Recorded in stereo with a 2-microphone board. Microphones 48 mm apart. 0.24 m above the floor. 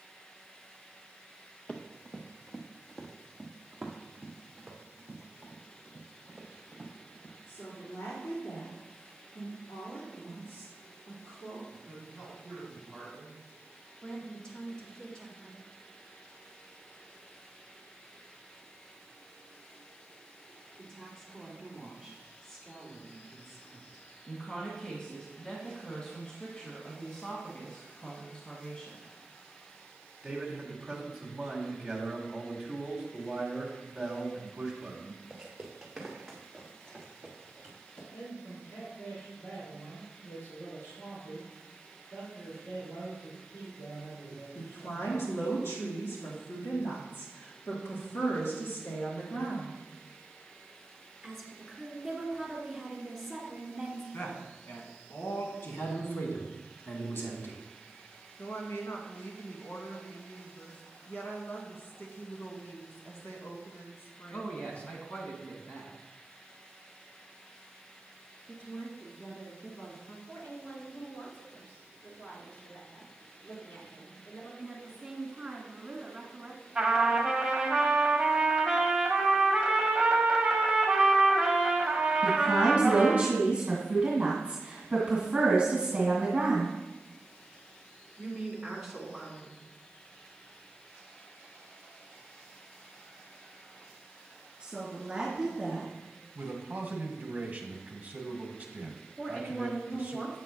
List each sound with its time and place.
1.7 s running footsteps: 25° left (ahead or behind), 1.1 m; by 7.3 s 10° right (ahead or behind), 3.5 m
7.5 s a woman speaking: 70° left (ahead or behind), 3.5 m
11.7 s a man speaking: 10° left (ahead or behind), 3 m
14.0 s a woman speaking: 15° left (ahead or behind), 1.7 m
20.8 s a woman speaking: 5° left (ahead or behind), 4 m
24.3 s a woman speaking: 20° left (ahead or behind), 1.7 m
30.2 s a man speaking: centre (ahead or behind), 1.6 m
35.3 s footsteps: 15° right (ahead or behind), 2 m; by 38.0 s 20° left (ahead or behind), 4.5 m
38.1 s a man speaking: 65° left (ahead or behind), 3.5 m
44.5 s a woman speaking: 65° left (ahead or behind), 3 m
51.2 s a woman speaking: centre (ahead or behind), 3 m
54.1 s a man speaking: 50° left (ahead or behind), 1.8 m
55.6 s a man speaking: 55° left (ahead or behind), 2 m
58.4 s a woman speaking: 50° left (ahead or behind), 1.6 m
64.3 s a man speaking: 30° left (ahead or behind), 2.0 m
68.5 s a woman speaking: 40° left (ahead or behind), 2 m
70.3 s a woman speaking: 45° left (ahead or behind), 4 m
74.6 s a woman speaking: 10° right (ahead or behind), 2 m
76.8 s a trumpet: 15° right (ahead or behind), 1.2 m
82.2 s a woman speaking: 25° right (ahead or behind), 1.9 m
88.2 s a woman speaking: 5° right (ahead or behind), 2.5 m
94.6 s a woman speaking: 20° right (ahead or behind), 3 m
96.3 s a man speaking: 35° right (ahead or behind), 1.3 m
99.2 s a woman speaking: 25° left (ahead or behind), 2.5 m